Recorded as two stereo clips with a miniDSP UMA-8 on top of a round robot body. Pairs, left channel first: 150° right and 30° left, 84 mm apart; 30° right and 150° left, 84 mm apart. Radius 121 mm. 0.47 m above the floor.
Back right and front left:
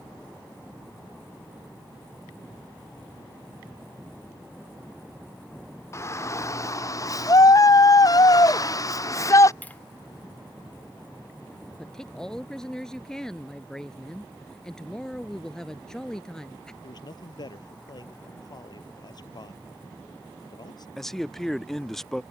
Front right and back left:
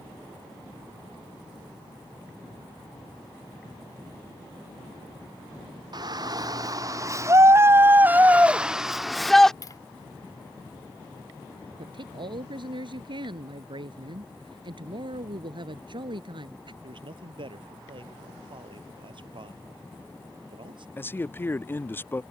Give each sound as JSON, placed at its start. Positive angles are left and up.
{"t": 5.9, "sound": "a shout", "azimuth_deg": 160}
{"t": 9.6, "sound": "tapping", "azimuth_deg": -80}
{"t": 11.8, "sound": "a woman speaking", "azimuth_deg": 125}
{"t": 16.8, "sound": "a man speaking", "azimuth_deg": 175}
{"t": 21.0, "sound": "a man speaking", "azimuth_deg": -70}